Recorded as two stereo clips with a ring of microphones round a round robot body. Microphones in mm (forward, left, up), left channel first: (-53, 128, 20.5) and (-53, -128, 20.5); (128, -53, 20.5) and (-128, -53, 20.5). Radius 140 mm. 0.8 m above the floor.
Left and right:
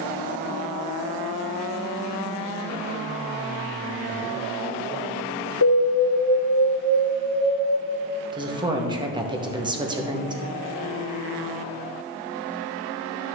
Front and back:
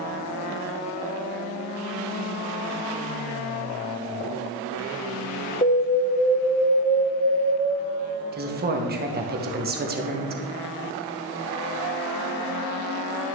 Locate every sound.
5.6 s an alarm: 70° left, 2.0 m
8.3 s a woman speaking: 155° right, 1.2 m